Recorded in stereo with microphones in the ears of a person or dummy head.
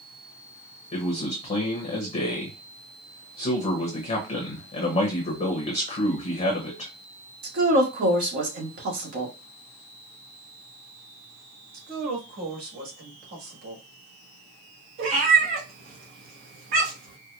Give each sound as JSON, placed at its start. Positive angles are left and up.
{"t": 0.9, "sound": "a man speaking", "side_deg": 40, "distance_m": 0.9}
{"t": 7.4, "sound": "a woman speaking", "side_deg": -50, "distance_m": 1.4}
{"t": 11.7, "sound": "a woman speaking", "side_deg": -55, "distance_m": 2.0}
{"t": 15.0, "sound": "a cat meowing", "side_deg": -45, "distance_m": 1.5}